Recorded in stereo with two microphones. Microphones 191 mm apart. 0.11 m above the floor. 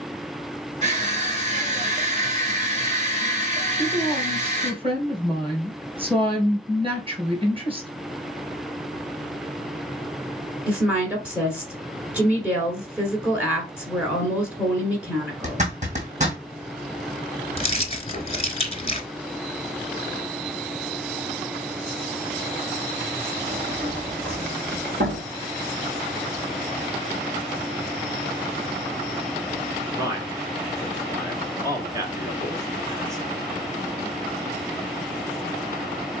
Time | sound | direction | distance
0.8 | crushing | 40° right (ahead or behind) | 1.8 m
3.7 | a woman speaking | 30° right (ahead or behind) | 2 m
10.7 | a woman speaking | 5° right (ahead or behind) | 1.7 m
15.4 | a zipper | 40° right (ahead or behind) | 2 m
17.6 | keys jangling | 30° left (ahead or behind) | 0.9 m
23.5 | a sliding door | 70° right (ahead or behind) | 3 m
30.0 | a man speaking | 15° right (ahead or behind) | 1.3 m